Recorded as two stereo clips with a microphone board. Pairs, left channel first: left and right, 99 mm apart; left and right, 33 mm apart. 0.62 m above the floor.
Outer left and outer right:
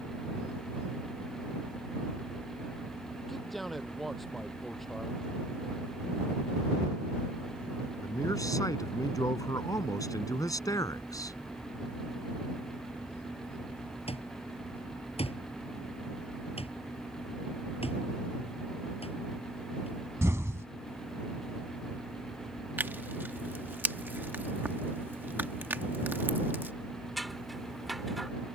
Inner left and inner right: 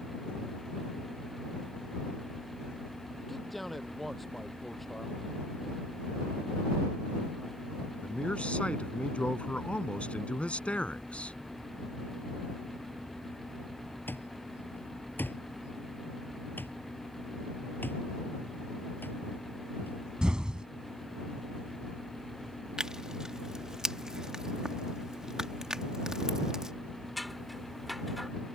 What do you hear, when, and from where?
3.3 s a man speaking: centre (ahead or behind)
8.0 s a man speaking: 35° left (ahead or behind)
14.1 s an alarm clock: 85° left
20.2 s an explosion: 30° right (ahead or behind)
22.8 s tearing paper: 20° right (ahead or behind)
27.2 s scissors: centre (ahead or behind)